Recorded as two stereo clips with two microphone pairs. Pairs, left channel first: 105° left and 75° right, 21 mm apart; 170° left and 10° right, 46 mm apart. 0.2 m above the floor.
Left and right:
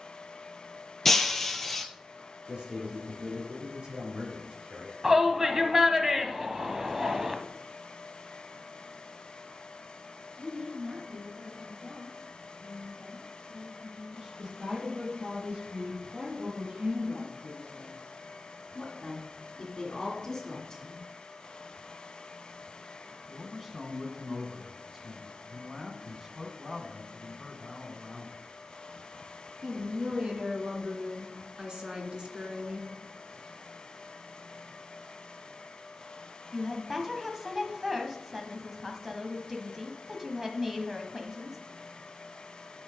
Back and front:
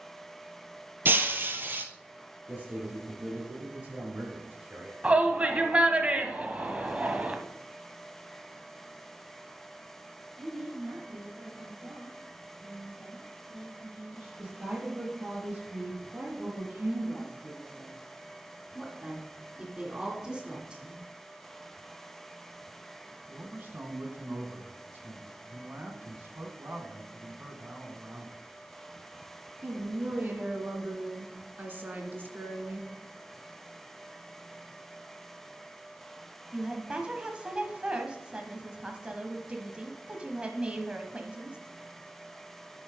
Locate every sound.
1.1 s breaking glass: 30° left, 0.9 m
2.5 s a man speaking: 60° right, 3 m
5.0 s a shout: 35° right, 1.0 m
10.4 s a woman speaking: 40° right, 3.5 m
14.4 s a woman speaking: 65° right, 5 m
18.8 s a woman speaking: 50° left, 2 m
23.3 s a man speaking: 5° left, 1.8 m
29.6 s a woman speaking: 50° right, 1.8 m
36.5 s a woman speaking: 30° right, 1.0 m